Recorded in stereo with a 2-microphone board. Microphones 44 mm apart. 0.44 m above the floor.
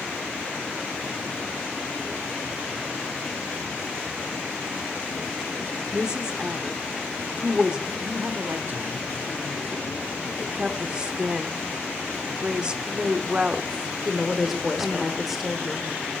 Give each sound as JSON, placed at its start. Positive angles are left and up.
{"t": 5.9, "sound": "a woman speaking", "side_deg": -20, "distance_m": 1.1}
{"t": 8.0, "sound": "a man speaking", "side_deg": -50, "distance_m": 1.1}
{"t": 10.4, "sound": "a woman speaking", "side_deg": -20, "distance_m": 0.8}
{"t": 14.1, "sound": "a woman speaking", "side_deg": -5, "distance_m": 1.5}